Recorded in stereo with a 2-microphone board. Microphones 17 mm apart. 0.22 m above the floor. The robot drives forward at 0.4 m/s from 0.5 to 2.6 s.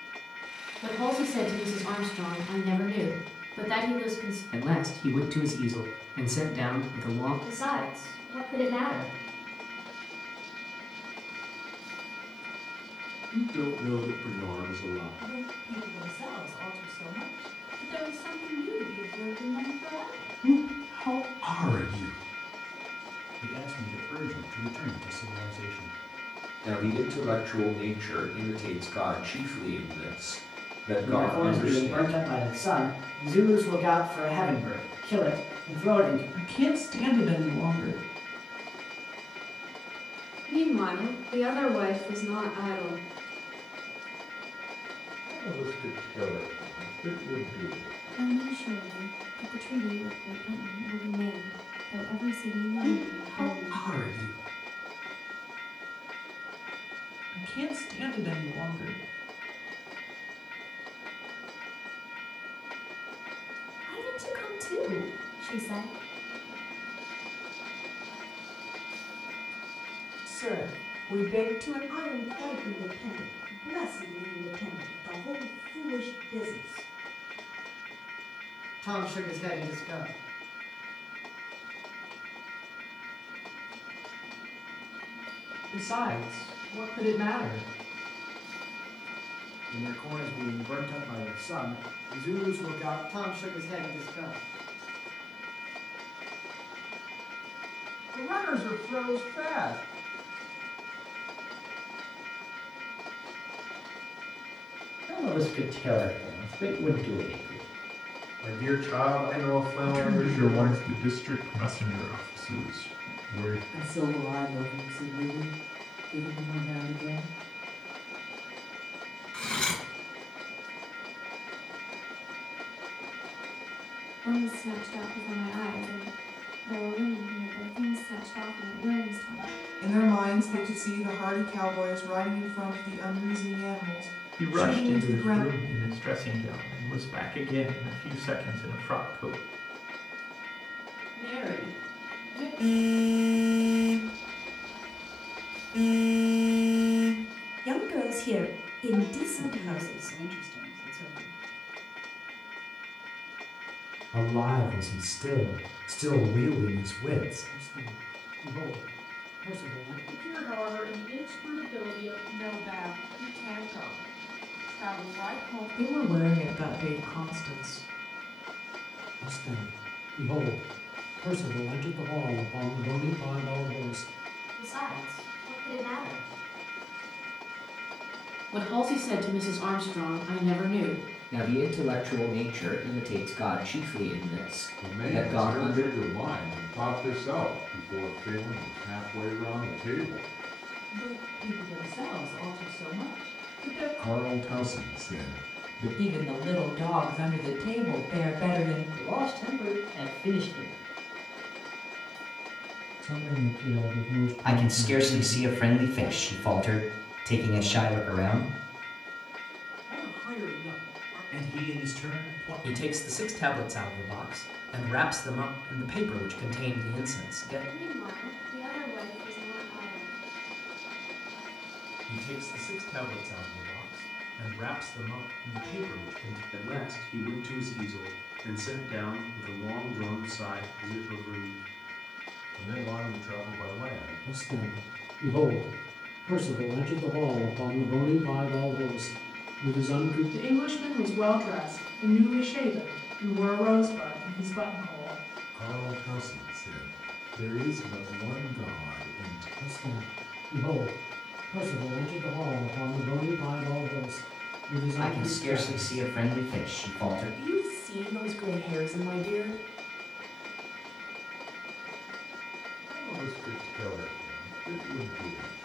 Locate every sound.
0.8 s a woman speaking: 35° left (ahead or behind), 1.6 m; by 4.4 s 25° left (ahead or behind), 1.9 m
4.5 s a man speaking: 35° left (ahead or behind), 1.3 m
7.5 s a woman speaking: 25° left (ahead or behind), 2 m
13.3 s a man speaking: 20° left (ahead or behind), 2 m
15.2 s a woman speaking: 30° left (ahead or behind), 1.7 m
20.4 s a man speaking: 20° left (ahead or behind), 1.2 m
23.4 s a man speaking: 10° right (ahead or behind), 1.2 m
26.6 s a man speaking: 40° left (ahead or behind), 2.5 m
31.0 s a man speaking: centre (ahead or behind), 2 m
36.3 s a woman speaking: 35° left (ahead or behind), 1.5 m
40.5 s a woman speaking: 55° left (ahead or behind), 2 m
45.3 s a man speaking: 65° left (ahead or behind), 2.5 m
48.2 s a woman speaking: 5° left (ahead or behind), 1.5 m
52.8 s a man speaking: 45° left (ahead or behind), 2.0 m
57.3 s a woman speaking: 20° left (ahead or behind), 1.2 m
63.9 s a woman speaking: 15° right (ahead or behind), 1.1 m
70.3 s a woman speaking: 20° right (ahead or behind), 1.2 m
71.9 s a woman speaking: 10° right (ahead or behind), 1.6 m
78.8 s a man speaking: 50° left (ahead or behind), 1.9 m
85.7 s a woman speaking: 20° left (ahead or behind), 1.3 m
89.7 s a man speaking: 10° left (ahead or behind), 1.4 m
93.1 s a man speaking: 45° left (ahead or behind), 2.0 m
98.1 s a woman speaking: 30° right (ahead or behind), 1.2 m
105.1 s a man speaking: 35° left (ahead or behind), 2 m
108.4 s a man speaking: 15° left (ahead or behind), 2.5 m
109.9 s a man speaking: 30° right (ahead or behind), 1.4 m
113.7 s a woman speaking: 10° right (ahead or behind), 2.5 m
119.3 s cutlery clinking: 60° left (ahead or behind), 1.1 m
124.2 s a woman speaking: centre (ahead or behind), 1.3 m
129.8 s a woman speaking: 10° right (ahead or behind), 1.2 m
134.4 s a man speaking: 25° right (ahead or behind), 1.3 m
141.2 s a woman speaking: 20° left (ahead or behind), 3 m
142.6 s a phone buzzing: 45° right (ahead or behind), 0.7 m
147.7 s a woman speaking: 20° left (ahead or behind), 0.9 m
149.4 s a woman speaking: 25° left (ahead or behind), 1.4 m
154.1 s a man speaking: 15° right (ahead or behind), 1.1 m
157.5 s a man speaking: 20° left (ahead or behind), 1.2 m
160.1 s a woman speaking: 15° left (ahead or behind), 1.8 m
162.3 s a woman speaking: 10° left (ahead or behind), 1.1 m
165.8 s a woman speaking: centre (ahead or behind), 1.0 m
169.2 s a man speaking: 10° left (ahead or behind), 1.2 m
174.6 s a woman speaking: centre (ahead or behind), 2 m
178.5 s a woman speaking: 30° left (ahead or behind), 2.5 m
181.3 s a man speaking: 50° left (ahead or behind), 2.5 m
184.8 s a man speaking: 15° left (ahead or behind), 1.7 m
190.9 s a woman speaking: 35° left (ahead or behind), 1.9 m
194.0 s a man speaking: 40° left (ahead or behind), 1.6 m
196.0 s a woman speaking: 20° left (ahead or behind), 1.0 m
198.9 s a man speaking: 45° left (ahead or behind), 1.8 m
203.0 s a man speaking: 25° right (ahead or behind), 1.5 m
204.4 s a man speaking: 10° right (ahead or behind), 1.1 m
209.9 s a man speaking: 5° right (ahead or behind), 1.6 m
211.3 s a man speaking: 30° left (ahead or behind), 2 m
212.6 s a man speaking: 20° right (ahead or behind), 1.0 m
217.7 s a woman speaking: 25° left (ahead or behind), 1.7 m
222.1 s a man speaking: 25° right (ahead or behind), 1.0 m
226.5 s a man speaking: 40° left (ahead or behind), 2.5 m
232.6 s a man speaking: 10° right (ahead or behind), 1.3 m
234.2 s a man speaking: 45° left (ahead or behind), 2 m
240.3 s a woman speaking: 50° left (ahead or behind), 1.9 m
245.5 s a man speaking: 15° left (ahead or behind), 1.5 m
249.6 s a man speaking: 15° right (ahead or behind), 1.5 m
255.0 s a man speaking: 15° left (ahead or behind), 1.0 m
257.4 s a woman speaking: 15° right (ahead or behind), 1.0 m
262.9 s a man speaking: 15° left (ahead or behind), 1.1 m